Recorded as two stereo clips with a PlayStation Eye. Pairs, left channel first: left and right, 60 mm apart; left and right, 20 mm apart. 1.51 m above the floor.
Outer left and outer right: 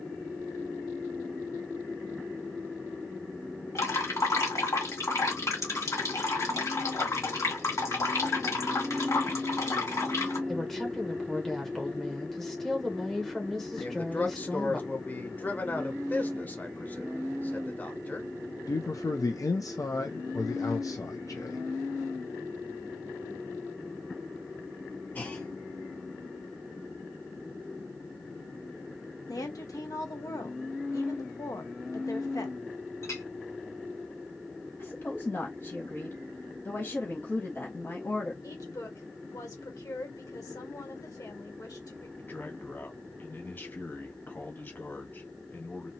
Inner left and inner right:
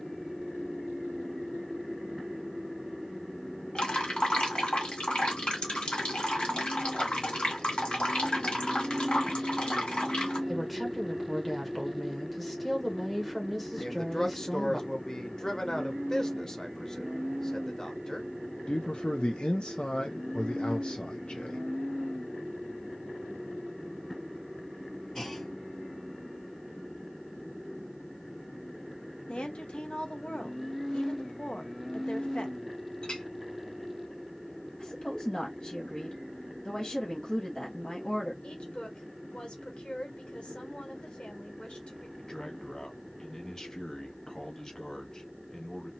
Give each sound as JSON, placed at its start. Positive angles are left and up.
{"t": 3.8, "sound": "dripping", "side_deg": 60, "distance_m": 2.0}
{"t": 10.5, "sound": "a woman speaking", "side_deg": 5, "distance_m": 1.4}
{"t": 13.8, "sound": "a man speaking", "side_deg": 30, "distance_m": 0.9}
{"t": 18.7, "sound": "a man speaking", "side_deg": 65, "distance_m": 0.5}
{"t": 25.1, "sound": "a clunk", "side_deg": 25, "distance_m": 1.1}
{"t": 29.3, "sound": "a woman speaking", "side_deg": 70, "distance_m": 1.0}
{"t": 33.0, "sound": "a clink", "side_deg": 50, "distance_m": 1.0}
{"t": 34.8, "sound": "a woman speaking", "side_deg": 50, "distance_m": 1.5}
{"t": 38.4, "sound": "a woman speaking", "side_deg": 70, "distance_m": 1.8}
{"t": 42.2, "sound": "a man speaking", "side_deg": 30, "distance_m": 1.2}